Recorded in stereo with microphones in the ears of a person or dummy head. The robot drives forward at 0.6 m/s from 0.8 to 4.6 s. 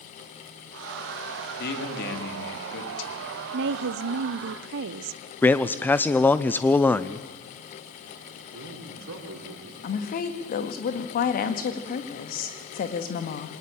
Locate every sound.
1.6 s a man speaking: 60° left (ahead or behind), 4 m; by 3.4 s 75° left (ahead or behind), 3.5 m
3.5 s a woman speaking: 60° right (ahead or behind), 0.7 m; by 5.2 s 65° right (ahead or behind), 0.7 m
5.4 s a man speaking: 5° left (ahead or behind), 0.7 m
8.5 s a man speaking: 85° right, 4 m
9.8 s a woman speaking: 45° left (ahead or behind), 1.9 m